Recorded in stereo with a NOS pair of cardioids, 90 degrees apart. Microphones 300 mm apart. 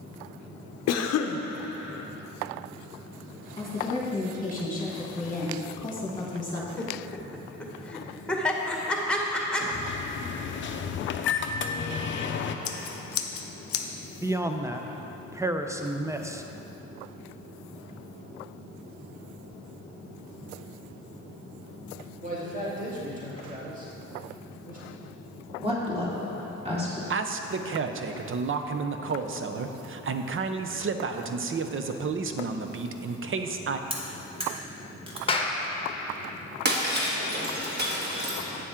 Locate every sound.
0.9 s a cough: 60° left, 0.7 m
3.6 s a woman speaking: 10° left, 2 m
6.8 s laughter: 5° left, 1.6 m
9.7 s a microwave: 40° left, 0.6 m
12.7 s scissors: 50° left, 0.7 m
14.2 s a man speaking: 10° right, 0.6 m
22.2 s a man speaking: 25° right, 3 m
25.6 s a woman speaking: 20° right, 2.5 m
27.1 s a man speaking: 45° right, 0.7 m
33.9 s cutlery clinking: 20° right, 1.5 m
35.3 s a clap: 20° left, 1.1 m
36.6 s breaking glass: 35° right, 1.6 m